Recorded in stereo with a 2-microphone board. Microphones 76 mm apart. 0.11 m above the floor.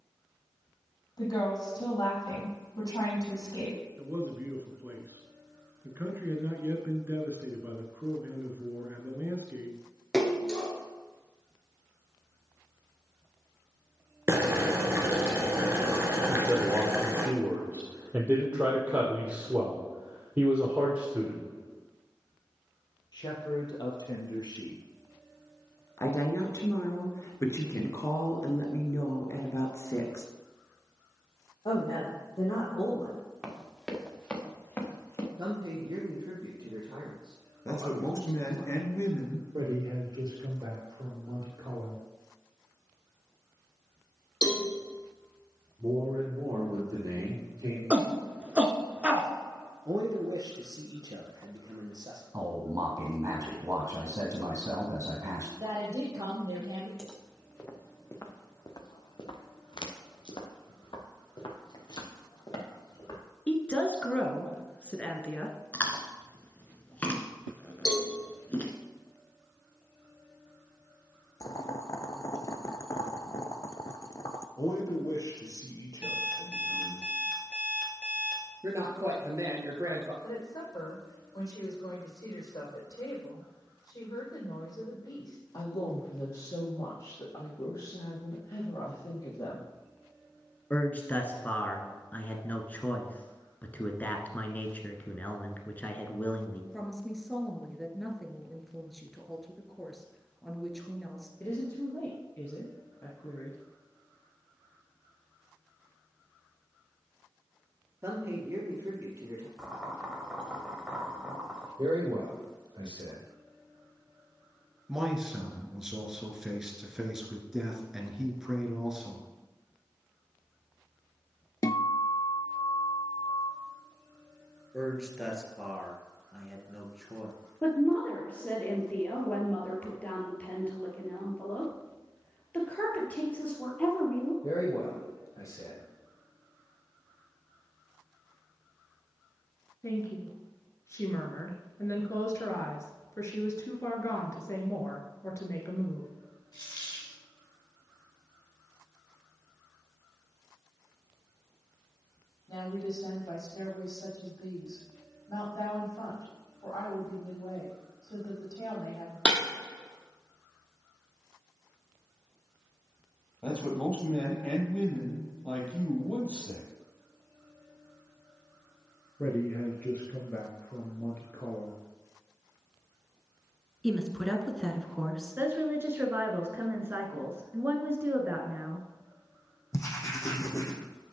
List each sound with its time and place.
1.2 s a woman speaking: 50° left (ahead or behind), 4.5 m
4.0 s a man speaking: 25° right (ahead or behind), 1.2 m
10.1 s a splash: 5° left (ahead or behind), 1.8 m
14.3 s boiling: 30° right (ahead or behind), 1.6 m
16.3 s a man speaking: 20° right (ahead or behind), 2.5 m
23.1 s a man speaking: 60° left (ahead or behind), 2.5 m
26.0 s a woman speaking: 35° left (ahead or behind), 1.6 m
31.6 s a woman speaking: 60° left (ahead or behind), 3 m
33.4 s running footsteps: 10° right (ahead or behind), 2.5 m; by 35.3 s 35° left (ahead or behind), 2.5 m
35.4 s a man speaking: 55° right (ahead or behind), 2 m
37.6 s a man speaking: 35° left (ahead or behind), 1.7 m
39.5 s a man speaking: 55° right (ahead or behind), 3 m
44.4 s a cowbell: 55° left (ahead or behind), 3.5 m
45.8 s a man speaking: 45° right (ahead or behind), 3.5 m
47.9 s a shout: 15° right (ahead or behind), 1.3 m
49.9 s a man speaking: 55° right (ahead or behind), 2 m
52.3 s a man speaking: 40° right (ahead or behind), 4 m
55.6 s a woman speaking: 55° right (ahead or behind), 3 m
57.0 s footsteps: 10° left (ahead or behind), 1.9 m; by 63.2 s 55° left (ahead or behind), 3.5 m
63.5 s a woman speaking: 15° left (ahead or behind), 1.4 m
65.7 s chewing: 20° left (ahead or behind), 1.4 m
67.8 s a cowbell: 50° left (ahead or behind), 4 m
71.4 s boiling: 50° left (ahead or behind), 0.5 m
74.6 s a man speaking: 45° left (ahead or behind), 2.5 m
76.0 s an alarm clock: 15° right (ahead or behind), 1.3 m
78.6 s a man speaking: 40° right (ahead or behind), 1.9 m
80.2 s a woman speaking: 55° left (ahead or behind), 4 m
85.5 s a man speaking: 50° left (ahead or behind), 3.5 m
90.7 s a man speaking: 20° left (ahead or behind), 1.2 m
96.7 s a woman speaking: centre (ahead or behind), 1.6 m
101.4 s a woman speaking: 35° left (ahead or behind), 2 m
108.0 s a man speaking: 35° right (ahead or behind), 3 m
109.6 s boiling: 5° right (ahead or behind), 2.5 m
111.8 s a man speaking: 65° right (ahead or behind), 3 m
114.9 s a man speaking: 5° right (ahead or behind), 1.7 m
121.6 s a guitar: 45° left (ahead or behind), 0.6 m
124.7 s a man speaking: centre (ahead or behind), 2 m
127.6 s a woman speaking: 20° left (ahead or behind), 3 m
134.4 s a man speaking: 40° left (ahead or behind), 3.5 m
139.8 s a woman speaking: 35° left (ahead or behind), 1.7 m
146.5 s a dropped coin: 55° left (ahead or behind), 4 m
152.5 s a woman speaking: 50° left (ahead or behind), 4 m
159.2 s breaking glass: 15° left (ahead or behind), 2.5 m
163.4 s a man speaking: 15° left (ahead or behind), 3 m
169.2 s a man speaking: 20° left (ahead or behind), 1.8 m
173.8 s a woman speaking: centre (ahead or behind), 1.1 m
175.4 s a woman speaking: 30° right (ahead or behind), 1.3 m
179.7 s writing: 40° left (ahead or behind), 1.9 m